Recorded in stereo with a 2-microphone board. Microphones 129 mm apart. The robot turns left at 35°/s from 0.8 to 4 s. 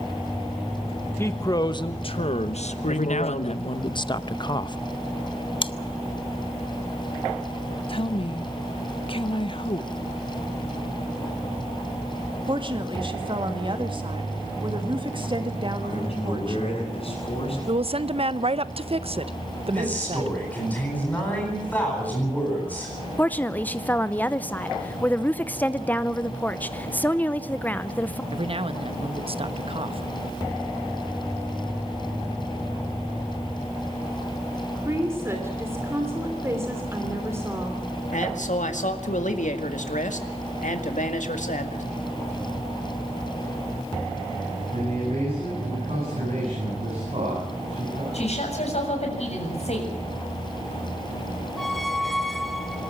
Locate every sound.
1.2 s a man speaking: 160° left, 1.2 m; by 3.6 s 75° left, 1.2 m
2.9 s a man speaking: 75° left, 0.7 m; by 4.8 s 35° left, 0.7 m
5.6 s chewing: 40° left (ahead or behind), 0.6 m
7.9 s a woman speaking: 45° left (ahead or behind), 0.9 m
12.5 s a woman speaking: 40° right (ahead or behind), 2 m
15.8 s a man speaking: 45° left (ahead or behind), 8 m
17.7 s a woman speaking: 45° right (ahead or behind), 0.6 m
19.7 s a man speaking: 10° left (ahead or behind), 10 m
23.2 s a woman speaking: 15° left (ahead or behind), 0.7 m
28.3 s a man speaking: 45° right (ahead or behind), 0.9 m
34.9 s a woman speaking: 20° right (ahead or behind), 3 m
38.1 s a man speaking: 75° left (ahead or behind), 2.0 m
44.7 s a man speaking: 50° right (ahead or behind), 9.5 m
48.1 s a woman speaking: 55° left (ahead or behind), 7 m
51.6 s a squeak: centre (ahead or behind), 0.8 m